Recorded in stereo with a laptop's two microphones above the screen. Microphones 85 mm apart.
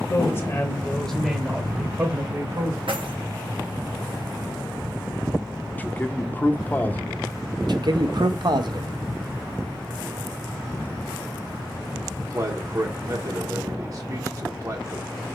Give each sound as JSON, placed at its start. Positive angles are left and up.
{"t": 0.1, "sound": "a woman speaking", "side_deg": 45, "distance_m": 1.1}
{"t": 2.9, "sound": "keys jangling", "side_deg": -80, "distance_m": 0.8}
{"t": 5.8, "sound": "a man speaking", "side_deg": 20, "distance_m": 0.7}
{"t": 7.7, "sound": "a man speaking", "side_deg": -55, "distance_m": 0.6}
{"t": 12.2, "sound": "a man speaking", "side_deg": -40, "distance_m": 1.1}